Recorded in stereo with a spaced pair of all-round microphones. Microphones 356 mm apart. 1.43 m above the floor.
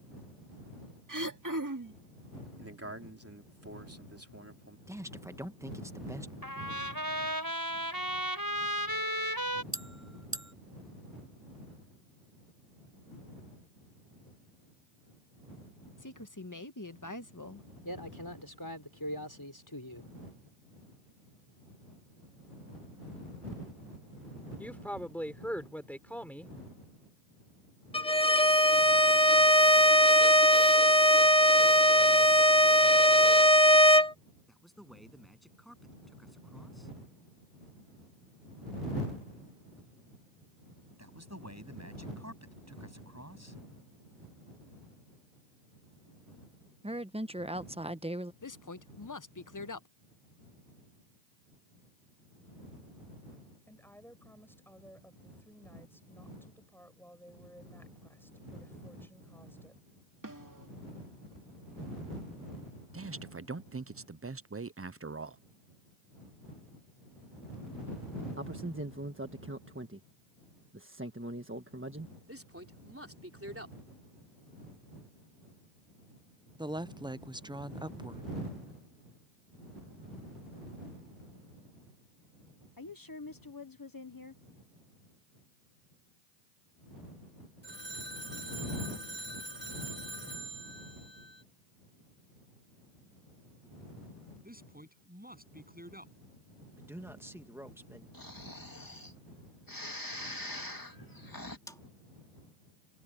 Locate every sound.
1.1 s throat clearing: 60° right (ahead or behind)
2.6 s a man speaking: 40° right (ahead or behind)
4.9 s a man speaking: 10° right (ahead or behind)
6.4 s a trumpet: 80° right
9.7 s a bell: 50° right (ahead or behind)
16.0 s a woman speaking: 60° left (ahead or behind)
17.9 s a man speaking: 85° left
24.6 s a woman speaking: 5° left (ahead or behind)
27.9 s a violin: 15° left (ahead or behind)
34.5 s a man speaking: centre (ahead or behind)
41.0 s a man speaking: 45° right (ahead or behind)
46.8 s a woman speaking: 15° right (ahead or behind)
48.4 s a man speaking: 60° left (ahead or behind)
53.7 s a woman speaking: 5° left (ahead or behind)
60.2 s a snare drum: 60° right (ahead or behind)
62.9 s a man speaking: 40° right (ahead or behind)
68.4 s a man speaking: 35° right (ahead or behind)
72.3 s a man speaking: 40° right (ahead or behind)
76.6 s a woman speaking: 15° right (ahead or behind)
82.8 s a woman speaking: 70° left (ahead or behind)
87.6 s a phone ringing: 30° right (ahead or behind)
94.4 s a man speaking: 25° right (ahead or behind)
96.8 s a man speaking: 5° right (ahead or behind)
98.1 s snoring: 70° left (ahead or behind)
101.7 s a snare drum: 10° left (ahead or behind)